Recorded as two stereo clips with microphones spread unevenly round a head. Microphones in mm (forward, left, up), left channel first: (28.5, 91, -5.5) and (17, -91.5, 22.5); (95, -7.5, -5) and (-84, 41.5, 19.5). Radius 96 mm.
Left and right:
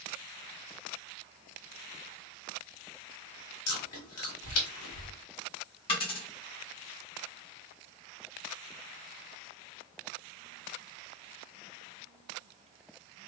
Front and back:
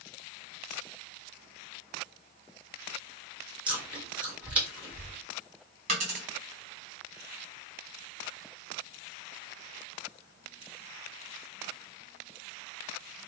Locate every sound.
3.7 s chewing: 85° left, 1.7 m
5.9 s a dropped coin: 150° left, 1.8 m